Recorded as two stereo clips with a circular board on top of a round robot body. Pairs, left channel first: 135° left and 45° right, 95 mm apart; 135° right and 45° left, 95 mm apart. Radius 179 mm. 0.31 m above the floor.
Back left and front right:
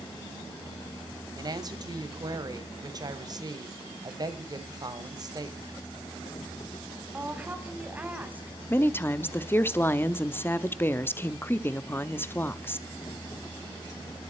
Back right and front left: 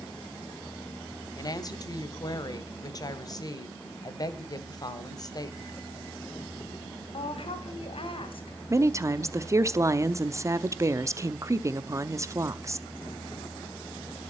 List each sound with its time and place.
1.4 s a woman speaking: 90° right, 2.5 m
7.1 s a woman speaking: 115° right, 4 m
8.7 s a woman speaking: 80° left, 1.1 m